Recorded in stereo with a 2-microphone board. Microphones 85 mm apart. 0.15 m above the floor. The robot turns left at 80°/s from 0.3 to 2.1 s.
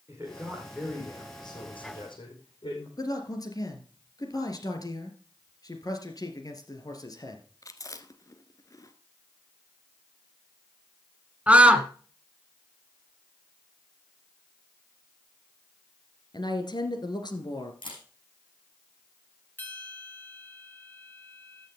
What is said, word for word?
If it got very damp, someone suggested, it. Good luck once again. Goodbye, Star dear. She pressed her cheek against the horse's head. Ah! And I attended the Luxembourg.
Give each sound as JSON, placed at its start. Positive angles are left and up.
{"t": 0.1, "sound": "a man speaking", "azimuth_deg": -145, "distance_m": 6.0}
{"t": 3.0, "sound": "a man speaking", "side_deg": 45, "distance_m": 2.5}
{"t": 7.6, "sound": "chewing", "side_deg": 40, "distance_m": 1.0}
{"t": 11.5, "sound": "a scream", "side_deg": -15, "distance_m": 1.1}
{"t": 16.3, "sound": "a woman speaking", "side_deg": 55, "distance_m": 2.0}
{"t": 17.8, "sound": "a camera shutter", "side_deg": 75, "distance_m": 6.0}
{"t": 19.6, "sound": "a bell", "side_deg": 20, "distance_m": 3.5}